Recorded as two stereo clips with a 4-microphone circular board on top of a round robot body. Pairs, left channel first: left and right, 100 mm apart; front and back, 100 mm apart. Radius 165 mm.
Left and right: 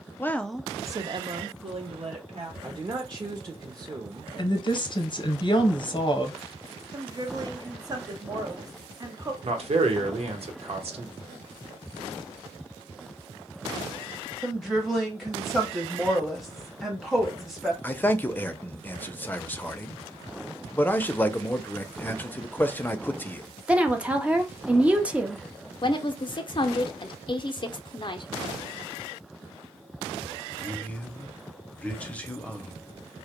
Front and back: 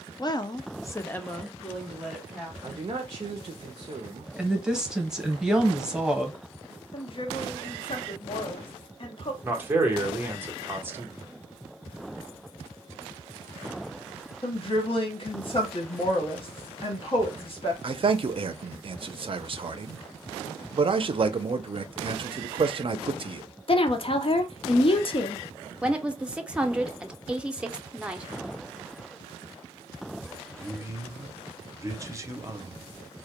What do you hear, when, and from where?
0.2 s a woman speaking: 30° left, 0.5 m; by 2.5 s 95° right, 1.1 m
2.6 s a man speaking: 140° right, 0.6 m
4.4 s a woman speaking: 100° left, 0.9 m
6.9 s a woman speaking: 35° right, 0.8 m
9.4 s a man speaking: 110° right, 0.9 m
14.4 s a woman speaking: straight ahead, 1.4 m
17.8 s a man speaking: 160° left, 0.5 m
23.7 s a woman speaking: 15° right, 0.6 m
25.8 s a woman speaking: 100° left, 0.6 m
30.6 s a man speaking: 155° left, 0.8 m